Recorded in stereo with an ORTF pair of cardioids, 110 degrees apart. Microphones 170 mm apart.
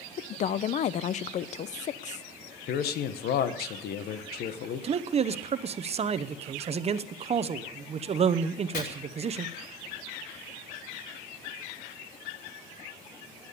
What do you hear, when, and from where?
0.2 s a woman speaking: 45° left, 0.7 m
2.7 s a man speaking: 65° left, 1.3 m
4.8 s a man speaking: 40° right, 0.9 m
8.7 s chopping: 60° left, 4.5 m